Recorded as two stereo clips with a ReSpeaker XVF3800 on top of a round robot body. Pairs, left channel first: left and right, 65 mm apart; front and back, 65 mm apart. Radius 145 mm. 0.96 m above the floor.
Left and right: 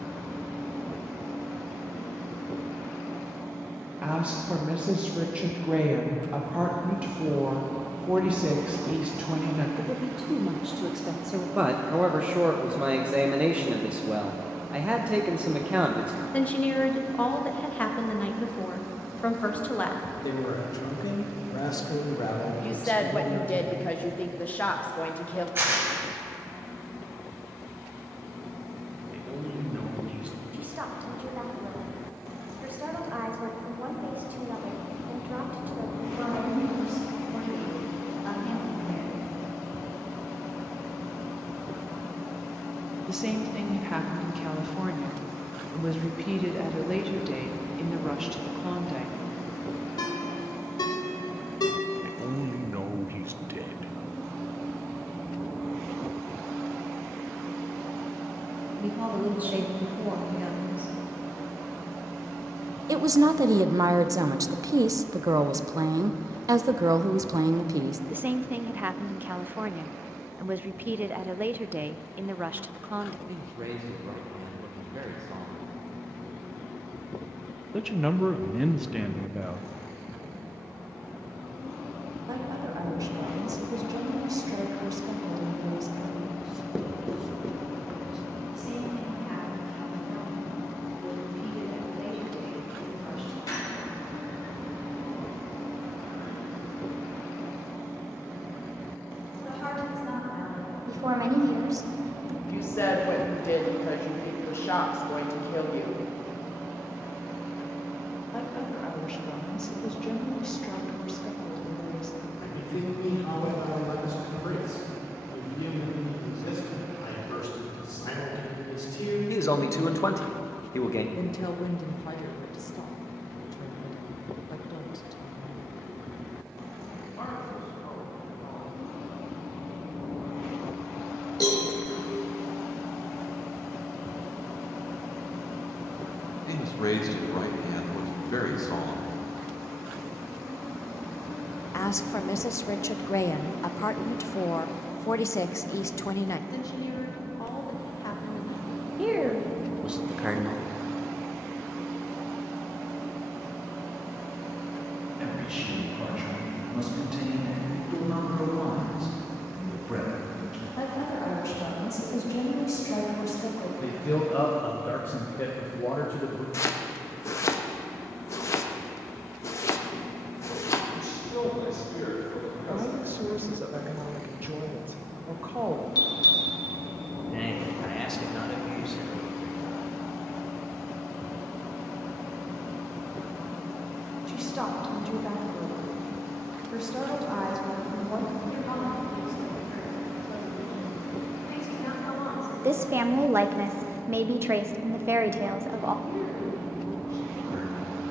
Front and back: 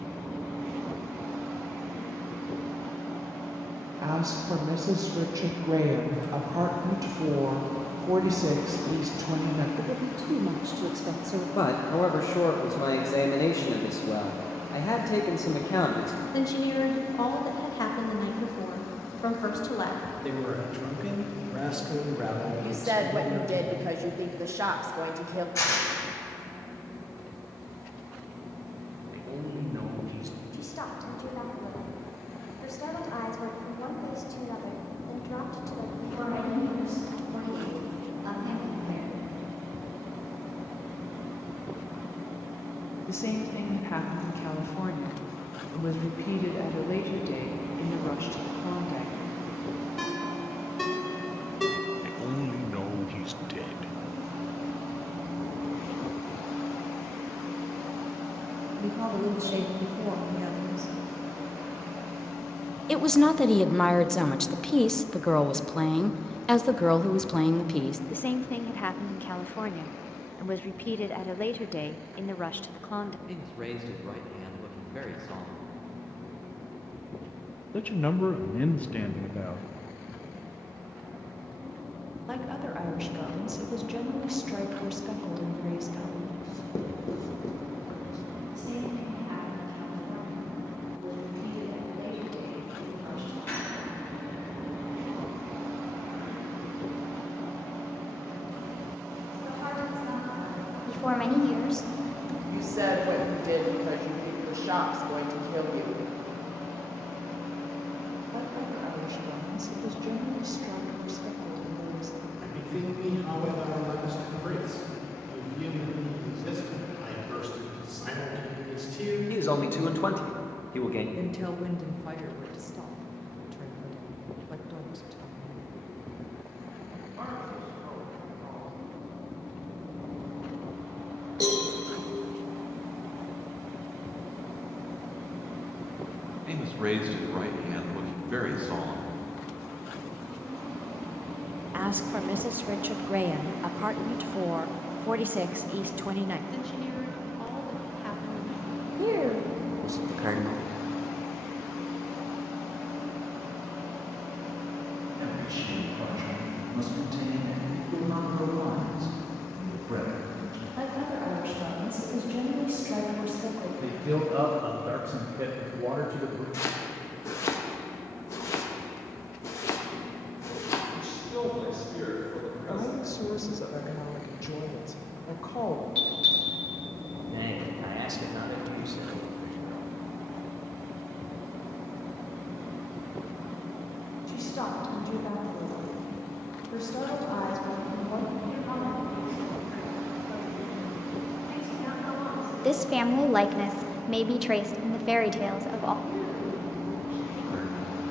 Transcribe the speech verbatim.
Ask for Missus Richard Graham, apartment four, forty-six East twenty-ninth. It would be too much to expect so... But, however short was my examination of this well, I had taken some account of its... Then she narrated all that had happened the night before, from first to last. They were a drunken, rascally rabble. You said what you did because you think the shock's going to kill... They only know these... She stopped and drew back a little. Her startled eyes went from one face to another, then dropped to the... For many years, for you, a family affair. The same thing had happened in California, and was repeated at a later date in the rush to the Klondike. They only know he's dead. We called a little shade before we got this. It was not that he admired so much the piece the girl was playing, as the girl who was playing the piece. The same thing had happened in California, and was repeated at a later date in the rush to the Klondike. He raised his right hand, looking very solemn. Such a number of men standing about. Like other Irish gardens, it was generally striped or speckled in various colors. The same thing happened in California, was repeated at a later date in the rush to the The heart is not mine. For many years. You said what you did because you think the shock's going to kill you. Like other Irish gardens, it was generally striped or speckled in various colors. Everything, however, must embrace. If vehemently resistant, I burst into simultaneous tears. He is only two and twenty. He will gain. Then tell wind and fire where to stop. Turn middle, but don't turn Amos raised his right hand, looking very solemn. Ask for Missus Richard Graham, apartment four, forty-six East twenty-ninth. Then she narrated all that had happened the night before. Here! Was it the Cardinal? Every shade parchment must contain an equal number of lines in the breadth of each. Like other Irish garments, it was generally striped or speckled. They filled up a darksome pit with water to the brim. Find sources of economic enjoyment, or call them. Nay, I ask it not of you, silly, pretty girl. She stopped and drew back a little. Her startled eyes went from one... Your mother believes what you heard, so you will. Please do not go on. This family likeness may be traced in the fairy tales of all...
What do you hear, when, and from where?
4.0 s a woman speaking: 160° right, 0.8 m
9.8 s a woman speaking: 170° right, 0.5 m
11.6 s a man speaking: 20° right, 0.8 m
16.3 s a woman speaking: 20° left, 1.1 m
20.2 s a man speaking: 100° left, 1.2 m
22.6 s a woman speaking: 150° left, 0.7 m
25.6 s tearing paper: 40° right, 1.3 m
29.1 s a man speaking: 160° right, 1.5 m
30.5 s a woman speaking: 30° right, 1.6 m
36.0 s a woman speaking: 140° right, 4.5 m
37.3 s a woman speaking: 170° left, 2.5 m
43.1 s a woman speaking: 10° right, 1.0 m
50.0 s a ringtone: 85° left, 0.9 m
52.0 s a man speaking: 95° right, 0.7 m
58.8 s a woman speaking: 150° right, 1.3 m
62.9 s a woman speaking: 80° right, 0.6 m
68.1 s a woman speaking: 45° right, 0.5 m
73.3 s a man speaking: 95° right, 0.9 m
77.7 s a man speaking: 20° right, 0.6 m
82.3 s a woman speaking: 95° right, 1.5 m
86.4 s writing: 10° right, 1.4 m
88.5 s a woman speaking: 175° right, 2.5 m
93.5 s a squeak: 65° left, 1.6 m
99.4 s a woman speaking: 175° left, 4.5 m
100.9 s a woman speaking: 80° right, 1.2 m
102.5 s a woman speaking: 140° left, 1.1 m
108.3 s a woman speaking: 170° left, 1.3 m
112.4 s a man speaking: 95° left, 4 m
119.3 s a man speaking: 55° left, 1.0 m
121.1 s a woman speaking: 95° left, 0.7 m
126.9 s a man speaking: 130° left, 2 m
131.4 s a cowbell: 135° left, 0.8 m
136.5 s a man speaking: 110° left, 0.9 m
141.7 s a woman speaking: 125° left, 0.5 m
146.5 s a woman speaking: 85° left, 1.2 m
149.0 s a man speaking: 165° right, 0.8 m
155.2 s a man speaking: 170° right, 1.7 m
160.8 s a woman speaking: 120° left, 2 m
163.8 s a man speaking: 140° left, 1.0 m
166.5 s chopping: 45° left, 0.5 m
170.9 s a man speaking: 75° left, 3.5 m
172.6 s a woman speaking: 35° right, 1.1 m
175.9 s a bell: 75° left, 3 m
177.3 s a man speaking: 170° left, 1.2 m
184.3 s a woman speaking: 10° right, 2.0 m
188.5 s a woman speaking: 60° left, 3.5 m
192.6 s a woman speaking: 100° right, 0.8 m
196.1 s a man speaking: 125° right, 3 m